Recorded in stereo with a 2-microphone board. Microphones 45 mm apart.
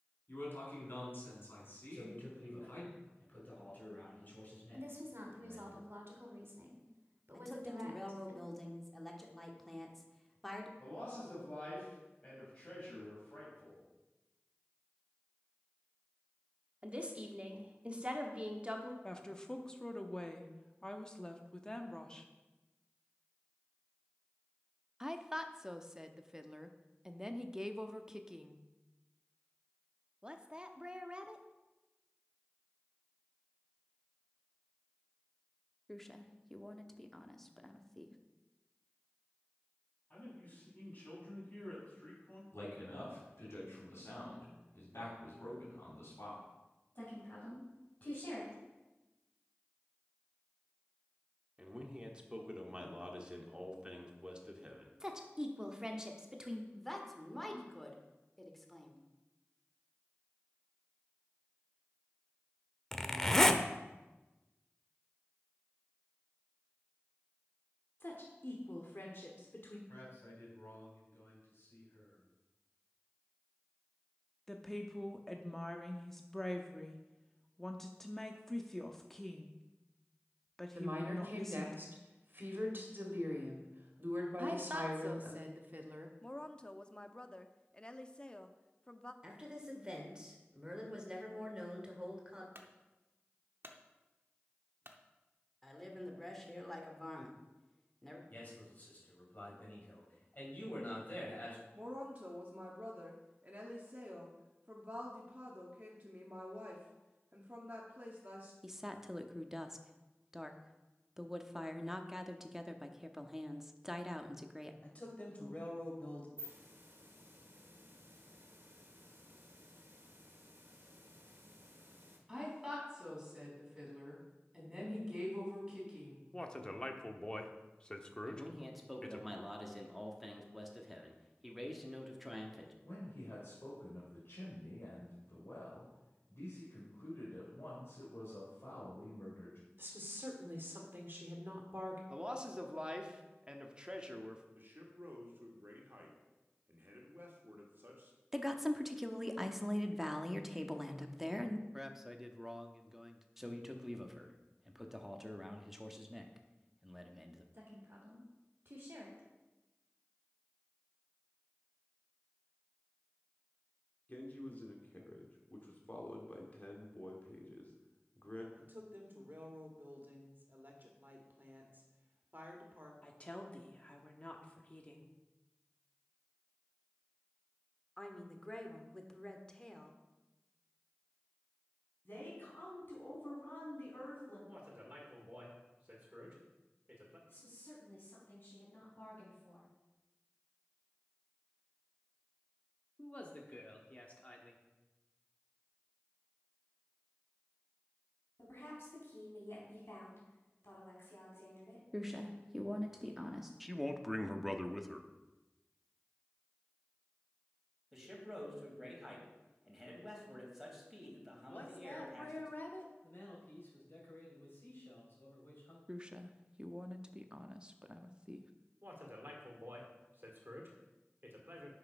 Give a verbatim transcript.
You are talking nonsense, I So see. we took pretty But much I. we we put the halter around each horse's neck, This was not the and result then of logical reasoning, but I was took them to correct. railroad buildings, electric light plants, fire. De- The losses of life and of treasure were frightful. And this evening, instead of being doubled. After Fuchs rode away, I was left with Ambrosch. I thought so, said the fiddler, and then he gave over kicking. What's that, Brer Rabbit? Grusha, you wanted to be honest, but I'm a thief. Haven't you seen children here at the street corner? Like enough, to judge from the sound. His back was broken on the spot. Second problem. Touche it. And when he had spoken of my lot as in all things west of heaven. Such equal friendships between... That's mighty good, it exclaimed. Such equal friendships between... Perhaps I did wrong in going to see her. The people, admiring his bravery, wanted to make Frithiof king. But the he miner would not came listen. Next, fevered to delirium, lured by I the siren. I thought so, said the fiddler. Moronto was my brother, and Eliseo from... Va- After this event, Merlin was never more known to hold con... I live in the brush here like a varmint. Never. Yes, little sister, replied Benito. And you were not there to ask. Moronto was my brother, and Eliseo from Val di Pardo came to me, my wife, and from that place thus. He sat till it grew dusk, dark. The wood fire, not gathered together by careful hands, died out into gray. I took them to railroad build. I thought so, said the fiddler, and then he gave over kicking. What a delightful boy, said Scrooge. And when he had spoken it's of a... my lot as in all things west of heaven, he raised a note of triumphant. When he had spoken of the chimney and the well, Deasy concluded at once it was a foully murdered. This was certainly something she had not bargained. The losses of life and of treasure were... The ship rose to a great height and headed westward at such... They've got some particularly isolated valley or tableland up there, and... Perhaps I did wrong in going to... So he took leave of her, and put the halter around his horse's neck, and led him into the... Second problem. Touche it. Genji was in a carriage, which was followed by ten boy pages. Grant took them to railroad buildings, electric light plants, fire department. I tell thee, I were not for eating. I mean the grey one with the red tail. They come to overrun the earthland. What a delightful boy, said Scrooge. It's a pl- This was certainly something she had not bargained for. Who was the girl? He asked idly. But perhaps the key may yet be found, thought Alexei Alexandrovich. Grusha, you wanted to be honest. She won't bring her brother with her. The ship rose to a great height and headed westward at such speed that the hum What's of the air passed. What's that, Rabbit? The mantelpiece was decorated with seashells over which hung... Grusha, you wanted to be honest, but I'm a thief. What a delightful boy, said Scrooge. It's a pleasure.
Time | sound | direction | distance
0.3 | a man speaking | 55° left (ahead or behind) | 4 m
1.9 | a man speaking | 40° left (ahead or behind) | 5.5 m
4.7 | a woman speaking | 65° right (ahead or behind) | 2 m
7.3 | a woman speaking | 5° left (ahead or behind) | 1.5 m
10.8 | a man speaking | 30° left (ahead or behind) | 3.5 m
16.8 | a woman speaking | 30° right (ahead or behind) | 1.3 m
19.0 | a woman speaking | 15° left (ahead or behind) | 0.8 m
25.0 | a woman speaking | 15° right (ahead or behind) | 0.6 m
30.2 | a woman speaking | 25° right (ahead or behind) | 0.6 m
35.9 | a woman speaking | 5° left (ahead or behind) | 0.8 m
40.1 | a man speaking | 35° left (ahead or behind) | 5.5 m
42.5 | a man speaking | 75° left (ahead or behind) | 3.5 m
47.0 | a woman speaking | 35° left (ahead or behind) | 4 m
51.6 | a man speaking | 25° right (ahead or behind) | 1.3 m
55.0 | a woman speaking | 15° right (ahead or behind) | 1.2 m
56.8 | a woman speaking | 5° left (ahead or behind) | 1.4 m
62.9 | a zipper | 10° left (ahead or behind) | 0.7 m
68.0 | a woman speaking | 55° left (ahead or behind) | 1.3 m
69.9 | a man speaking | 70° left (ahead or behind) | 4 m
74.5 | a woman speaking | 5° left (ahead or behind) | 0.6 m
80.8 | a woman speaking | 55° right (ahead or behind) | 2.0 m
84.4 | a woman speaking | 45° right (ahead or behind) | 1.0 m
86.2 | a woman speaking | 20° left (ahead or behind) | 0.6 m
89.2 | a woman speaking | 20° right (ahead or behind) | 2 m
92.5 | a clunk | 60° right (ahead or behind) | 0.9 m
95.6 | a man speaking | 5° left (ahead or behind) | 1.7 m
98.3 | a man speaking | 40° left (ahead or behind) | 3.5 m
101.7 | a woman speaking | 35° right (ahead or behind) | 1.1 m
108.6 | a woman speaking | 10° right (ahead or behind) | 0.7 m
114.8 | a woman speaking | 30° left (ahead or behind) | 2.5 m
116.4 | a hiss | 60° right (ahead or behind) | 1.5 m
122.3 | a woman speaking | 10° right (ahead or behind) | 4 m
126.3 | a man speaking | 20° left (ahead or behind) | 1.0 m
128.3 | a man speaking | 5° right (ahead or behind) | 1.1 m
132.8 | a man speaking | 55° left (ahead or behind) | 2.5 m
139.8 | a woman speaking | 55° right (ahead or behind) | 2.0 m
142.1 | a man speaking | 20° right (ahead or behind) | 1.0 m
144.6 | a man speaking | 50° right (ahead or behind) | 1.8 m
148.3 | a woman speaking | 10° right (ahead or behind) | 0.8 m
151.7 | a man speaking | 10° right (ahead or behind) | 0.6 m
153.4 | a man speaking | 10° right (ahead or behind) | 0.9 m
157.5 | a woman speaking | 60° right (ahead or behind) | 1.7 m
164.1 | a man speaking | 40° left (ahead or behind) | 1.5 m
168.6 | a woman speaking | 50° right (ahead or behind) | 2.0 m
173.0 | a woman speaking | 30° left (ahead or behind) | 1.2 m
178.0 | a woman speaking | 15° left (ahead or behind) | 1.3 m
182.1 | a woman speaking | 50° left (ahead or behind) | 4.5 m
184.5 | a man speaking | 30° right (ahead or behind) | 2 m
187.3 | a woman speaking | 45° left (ahead or behind) | 4 m
193.0 | a man speaking | 30° left (ahead or behind) | 1.1 m
198.4 | a woman speaking | 65° left (ahead or behind) | 4 m
201.9 | a woman speaking | 10° right (ahead or behind) | 0.8 m
203.6 | a man speaking | centre (ahead or behind) | 0.7 m
207.9 | a man speaking | 5° right (ahead or behind) | 2.5 m
211.5 | a woman speaking | 45° left (ahead or behind) | 1.7 m
213.0 | a man speaking | 60° left (ahead or behind) | 3.5 m
215.9 | a woman speaking | 25° right (ahead or behind) | 0.6 m
218.8 | a man speaking | 55° right (ahead or behind) | 2.0 m